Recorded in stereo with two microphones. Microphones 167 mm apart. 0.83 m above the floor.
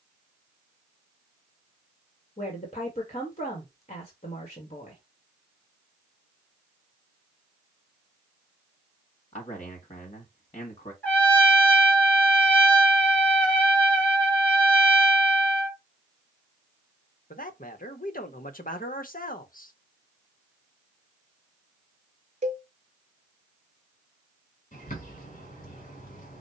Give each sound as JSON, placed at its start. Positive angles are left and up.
{"t": 2.4, "sound": "a woman speaking", "side_deg": 40, "distance_m": 1.4}
{"t": 9.3, "sound": "a man speaking", "side_deg": 40, "distance_m": 1.3}
{"t": 11.0, "sound": "a trumpet", "side_deg": 10, "distance_m": 3.0}
{"t": 17.3, "sound": "a man speaking", "side_deg": 55, "distance_m": 1.0}
{"t": 22.4, "sound": "a cowbell", "side_deg": -45, "distance_m": 0.5}
{"t": 24.7, "sound": "a bird", "side_deg": 50, "distance_m": 1.9}